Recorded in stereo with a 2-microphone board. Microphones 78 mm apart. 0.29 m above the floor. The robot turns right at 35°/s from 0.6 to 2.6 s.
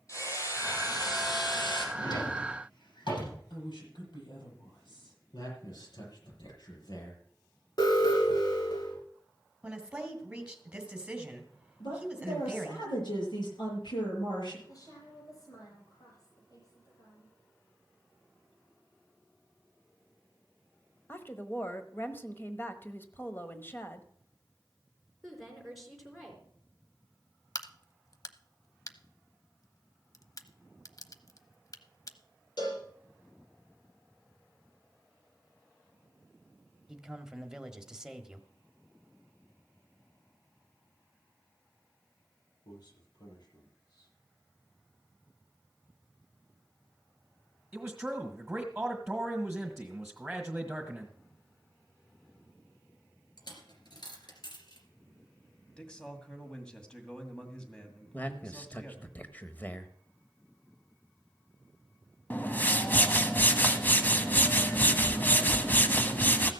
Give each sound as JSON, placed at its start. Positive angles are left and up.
{"t": 0.1, "sound": "hammering", "azimuth_deg": 40, "distance_m": 3.0}
{"t": 1.9, "sound": "a drawer", "side_deg": 65, "distance_m": 7.0}
{"t": 3.5, "sound": "a woman speaking", "side_deg": 85, "distance_m": 9.5}
{"t": 5.3, "sound": "a man speaking", "side_deg": 60, "distance_m": 7.5}
{"t": 7.8, "sound": "an alarm", "side_deg": 65, "distance_m": 3.5}
{"t": 9.6, "sound": "a woman speaking", "side_deg": -15, "distance_m": 2.5}
{"t": 11.8, "sound": "a woman speaking", "side_deg": 75, "distance_m": 7.0}
{"t": 14.7, "sound": "a woman speaking", "side_deg": 50, "distance_m": 8.0}
{"t": 21.1, "sound": "a woman speaking", "side_deg": 25, "distance_m": 1.3}
{"t": 25.2, "sound": "a woman speaking", "side_deg": 0, "distance_m": 4.0}
{"t": 27.6, "sound": "a crack", "side_deg": 50, "distance_m": 0.8}
{"t": 32.6, "sound": "a cowbell", "side_deg": 70, "distance_m": 6.0}
{"t": 36.9, "sound": "a man speaking", "side_deg": -10, "distance_m": 1.3}
{"t": 42.6, "sound": "a man speaking", "side_deg": 65, "distance_m": 8.0}
{"t": 47.7, "sound": "a man speaking", "side_deg": -10, "distance_m": 1.6}
{"t": 53.4, "sound": "a dropped coin", "side_deg": 70, "distance_m": 2.5}
{"t": 55.8, "sound": "a man speaking", "side_deg": 10, "distance_m": 2.0}
{"t": 58.1, "sound": "a man speaking", "side_deg": 20, "distance_m": 0.9}
{"t": 62.3, "sound": "a whoosh", "side_deg": 25, "distance_m": 1.1}